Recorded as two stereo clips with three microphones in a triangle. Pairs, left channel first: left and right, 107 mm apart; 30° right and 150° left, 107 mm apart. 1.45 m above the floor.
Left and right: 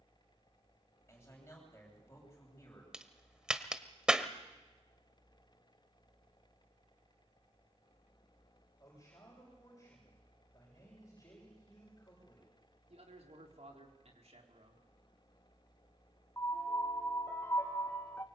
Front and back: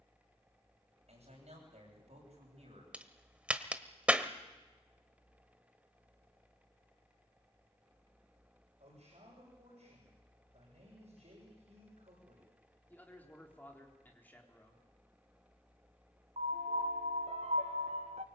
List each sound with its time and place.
1.1 s a man speaking: 155° left, 10 m
2.9 s a crack: 155° right, 1.2 m
8.8 s a man speaking: 150° left, 7.5 m
12.9 s a man speaking: 105° right, 4 m
16.4 s a piano: 155° left, 1.0 m